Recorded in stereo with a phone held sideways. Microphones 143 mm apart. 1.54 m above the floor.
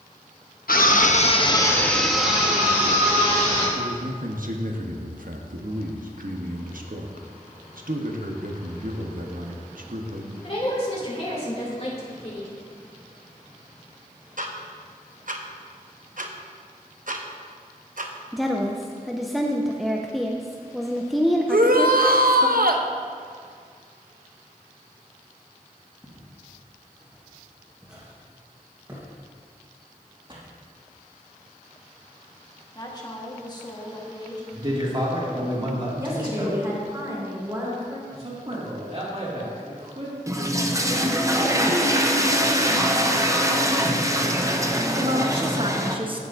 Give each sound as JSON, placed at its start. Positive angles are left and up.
{"t": 0.7, "sound": "a scream", "side_deg": 80, "distance_m": 0.9}
{"t": 3.8, "sound": "a man speaking", "side_deg": -65, "distance_m": 1.1}
{"t": 10.4, "sound": "a woman speaking", "side_deg": 45, "distance_m": 2.5}
{"t": 14.4, "sound": "ticking", "side_deg": -65, "distance_m": 0.8}
{"t": 18.3, "sound": "a woman speaking", "side_deg": 0, "distance_m": 0.6}
{"t": 21.5, "sound": "a shout", "side_deg": -75, "distance_m": 0.8}
{"t": 26.0, "sound": "footsteps", "side_deg": 15, "distance_m": 3.0}
{"t": 32.8, "sound": "a woman speaking", "side_deg": 30, "distance_m": 1.5}
{"t": 34.5, "sound": "a man speaking", "side_deg": -35, "distance_m": 2.5}
{"t": 36.0, "sound": "a woman speaking", "side_deg": -20, "distance_m": 2.5}
{"t": 38.1, "sound": "a man speaking", "side_deg": -45, "distance_m": 2.0}
{"t": 40.3, "sound": "a toilet flushing", "side_deg": -20, "distance_m": 0.7}
{"t": 45.0, "sound": "a woman speaking", "side_deg": -35, "distance_m": 1.1}